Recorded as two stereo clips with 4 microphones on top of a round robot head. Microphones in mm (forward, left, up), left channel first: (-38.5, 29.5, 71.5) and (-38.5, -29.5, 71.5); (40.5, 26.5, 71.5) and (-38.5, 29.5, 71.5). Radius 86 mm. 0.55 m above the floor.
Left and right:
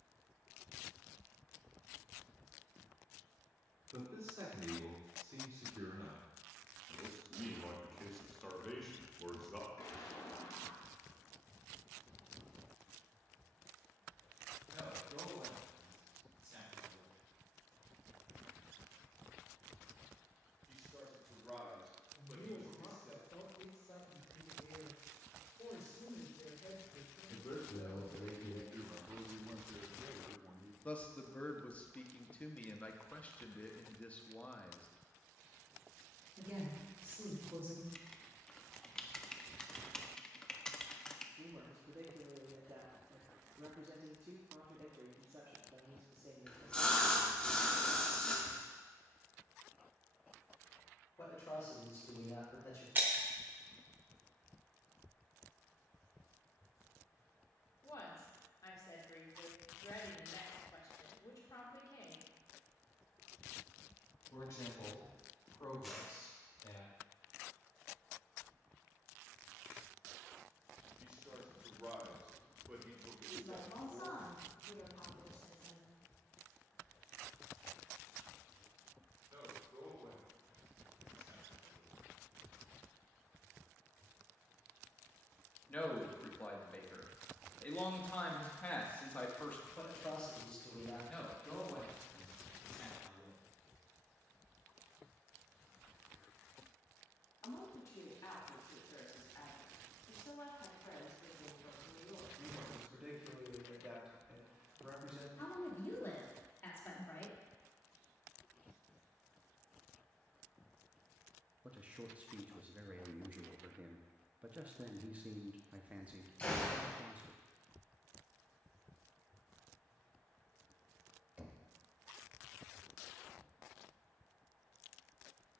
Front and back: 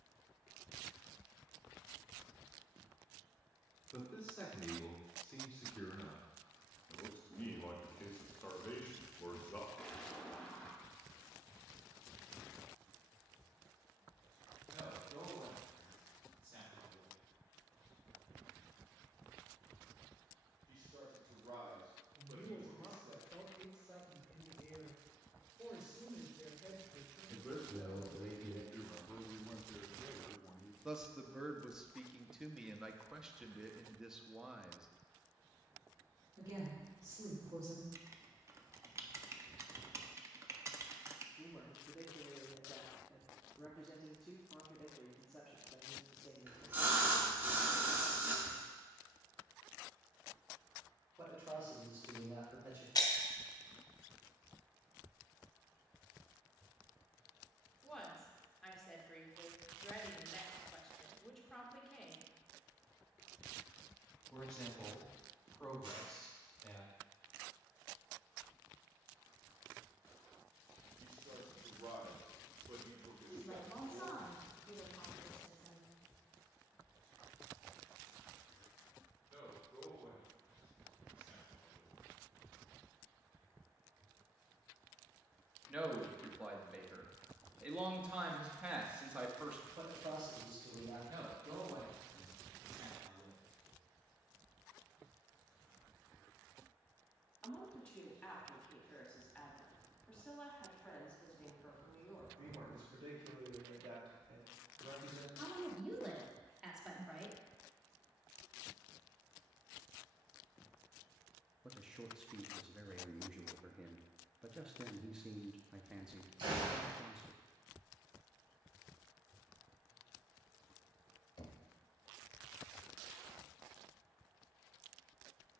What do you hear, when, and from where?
3.9 s a man speaking: 70° right, 2 m
6.9 s a man speaking: 10° left, 1.0 m
9.8 s an explosion: 75° left, 1.0 m
14.7 s a man speaking: 125° right, 2 m
20.7 s a man speaking: straight behind, 2.5 m
22.1 s a woman speaking: 100° left, 2.5 m
27.3 s a man speaking: 80° left, 1.8 m
28.7 s a man speaking: 85° right, 0.9 m
30.9 s a man speaking: 105° left, 0.7 m
36.4 s a woman speaking: 135° right, 2.5 m
38.0 s writing: 165° left, 0.6 m
41.4 s a man speaking: 90° right, 0.9 m
46.5 s a splash: 145° left, 1.4 m
51.2 s a man speaking: 120° left, 3 m
53.0 s breaking glass: 35° right, 0.7 m
57.8 s a woman speaking: 85° left, 1.4 m
64.3 s a man speaking: 80° left, 1.9 m
65.8 s a dropped coin: straight behind, 1.2 m
71.0 s a man speaking: 155° right, 2.5 m
73.3 s a woman speaking: 75° left, 2.5 m
79.3 s a man speaking: 110° right, 3 m
85.7 s a man speaking: 120° left, 1.1 m
89.8 s a man speaking: 165° left, 2.5 m
91.1 s a man speaking: 160° left, 1.4 m
97.4 s a woman speaking: 70° left, 1.9 m
102.4 s a man speaking: 165° right, 2.5 m
105.4 s a woman speaking: 100° left, 1.6 m
111.6 s a man speaking: 115° right, 0.6 m
116.4 s a gunshot: 155° left, 2.0 m
121.4 s knocking: 20° right, 0.7 m